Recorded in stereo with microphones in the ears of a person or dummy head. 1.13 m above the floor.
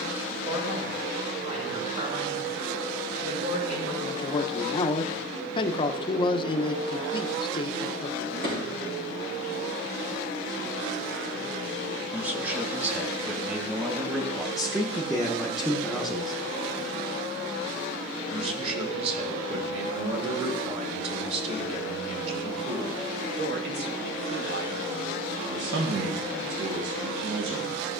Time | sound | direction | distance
0.5 | a man speaking | 35° right (ahead or behind) | 5 m
4.0 | a man speaking | 30° left (ahead or behind) | 0.6 m
8.2 | a drawer | 65° right (ahead or behind) | 5 m
12.1 | a man speaking | 15° right (ahead or behind) | 1.4 m
14.6 | a man speaking | 5° right (ahead or behind) | 0.8 m
18.3 | a man speaking | 45° right (ahead or behind) | 2 m
23.3 | a man speaking | 55° right (ahead or behind) | 1.2 m
25.5 | a man speaking | 65° right (ahead or behind) | 1.2 m